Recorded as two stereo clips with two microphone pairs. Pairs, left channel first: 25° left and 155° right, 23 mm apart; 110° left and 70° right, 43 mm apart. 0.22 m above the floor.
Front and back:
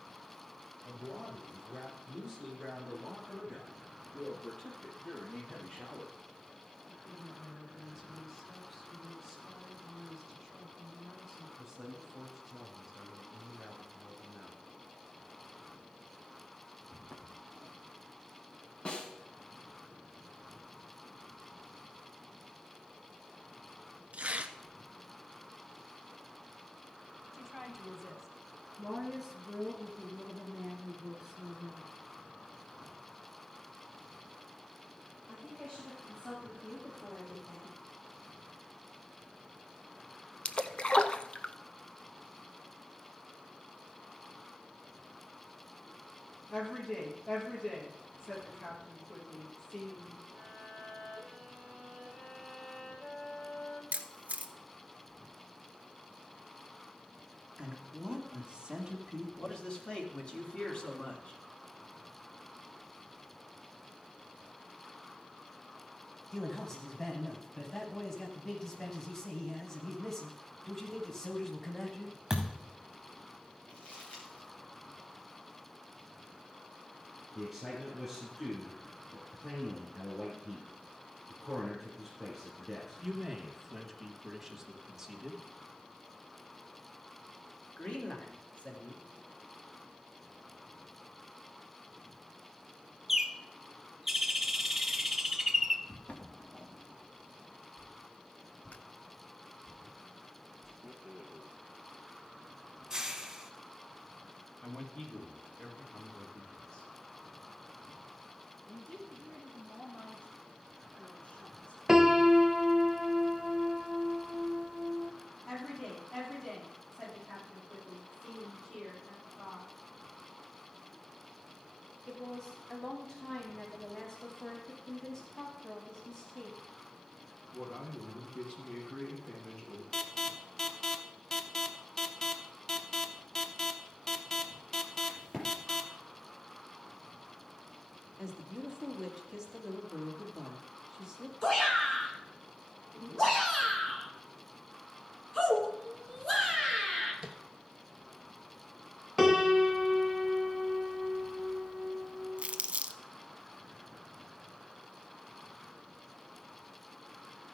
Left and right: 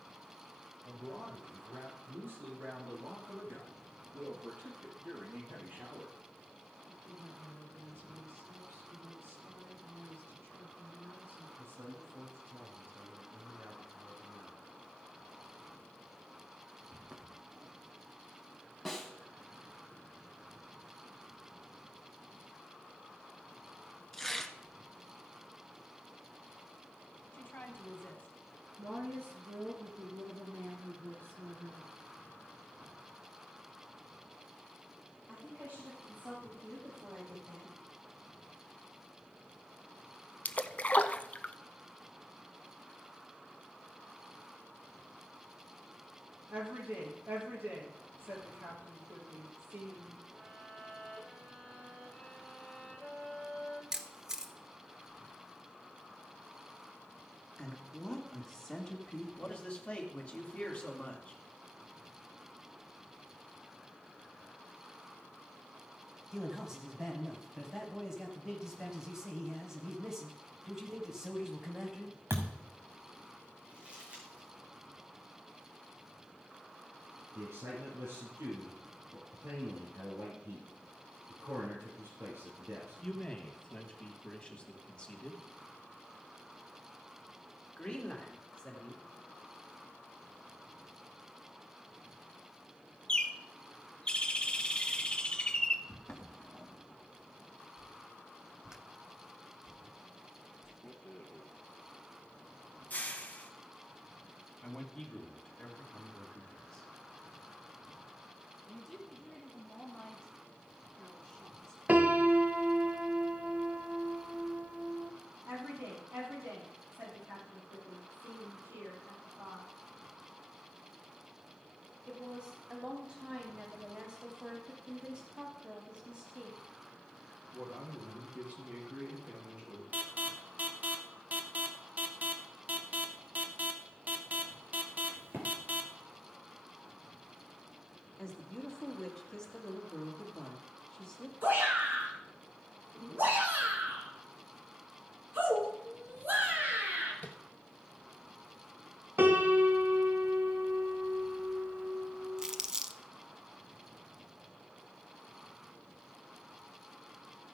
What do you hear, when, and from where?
0.8 s a man speaking: 65° right, 5.5 m; by 6.2 s 25° right, 6 m
6.9 s a woman speaking: 55° right, 4.5 m
11.6 s a man speaking: 70° right, 3.5 m
16.9 s footsteps: straight ahead, 1.9 m; by 18.3 s 75° right, 1.5 m
18.9 s a snare drum: 25° left, 1.7 m
24.1 s tearing paper: 175° right, 0.8 m
27.3 s a woman speaking: 115° left, 1.5 m
28.8 s a woman speaking: 75° right, 4 m
35.3 s a woman speaking: 30° right, 7 m
40.5 s a splash: 60° left, 0.6 m
46.5 s a woman speaking: 35° right, 5 m
50.3 s a violin: 10° right, 4.5 m
53.9 s a camera shutter: 150° right, 1.0 m
57.6 s a woman speaking: 160° left, 1.6 m
59.4 s a man speaking: 55° left, 2 m
66.3 s a man speaking: 5° right, 1.5 m
72.3 s a thud: 85° right, 2 m
73.7 s crumpling: 10° right, 3.5 m
77.3 s a man speaking: 70° right, 5.5 m
83.0 s a man speaking: 135° left, 1.3 m
87.8 s a man speaking: 45° left, 2.5 m
93.1 s a bird: 135° left, 0.8 m
95.9 s footsteps: 40° left, 2 m; by 98.8 s 5° left, 0.7 m
97.8 s a whoosh: 55° right, 3.5 m
100.8 s a rattle: 140° left, 0.9 m
104.6 s a man speaking: 40° left, 2.5 m
108.7 s a woman speaking: 35° left, 2 m
111.9 s a piano: 105° right, 0.6 m
115.5 s a woman speaking: 45° right, 7 m
122.1 s a woman speaking: 25° right, 1.4 m
127.5 s a man speaking: 20° right, 4.5 m
129.9 s an alarm: 45° right, 0.9 m
135.1 s a crack: 50° right, 4.5 m
138.2 s a woman speaking: 150° left, 1.8 m
141.4 s a shout: 45° right, 3 m
147.2 s tapping: 145° left, 0.9 m
149.2 s a piano: 65° right, 1.1 m
152.4 s crumpling: 150° right, 0.6 m